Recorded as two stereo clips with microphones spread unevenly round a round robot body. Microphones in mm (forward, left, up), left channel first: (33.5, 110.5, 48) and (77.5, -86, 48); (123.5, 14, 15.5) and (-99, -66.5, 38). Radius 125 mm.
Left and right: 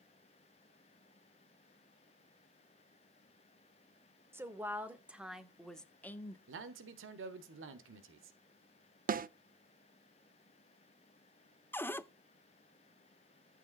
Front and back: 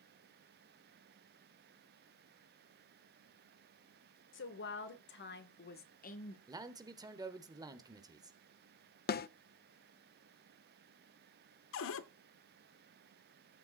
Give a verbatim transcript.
So Wild Thyme was aimed. Land to be turned over to the land committees.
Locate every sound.
4.3 s a woman speaking: straight ahead, 2 m; by 6.4 s 35° left, 1.3 m
6.5 s a man speaking: 85° right, 1.4 m
9.1 s a snare drum: 30° right, 0.7 m
11.7 s a cupboard door: 25° left, 0.9 m